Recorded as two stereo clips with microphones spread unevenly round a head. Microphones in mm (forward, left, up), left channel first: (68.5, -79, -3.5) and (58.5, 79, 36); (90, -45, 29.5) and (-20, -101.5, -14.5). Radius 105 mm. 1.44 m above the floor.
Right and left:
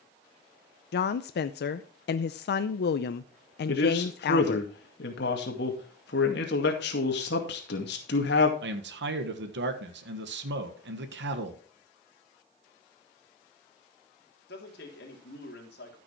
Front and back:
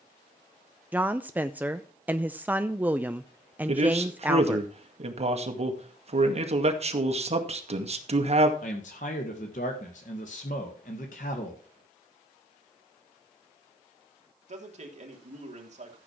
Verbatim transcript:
John Spencer and his son William, and it James Albert. Impossible for an intellectual substance to have. I am tired of the darkness and the smoke and the cattle. It doesn't take any ruler in psychology.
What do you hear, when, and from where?
0.9 s a woman speaking: 65° right, 0.6 m
3.7 s a man speaking: 120° right, 2 m
8.6 s a man speaking: 85° left, 1.7 m
14.5 s a man speaking: 125° right, 3 m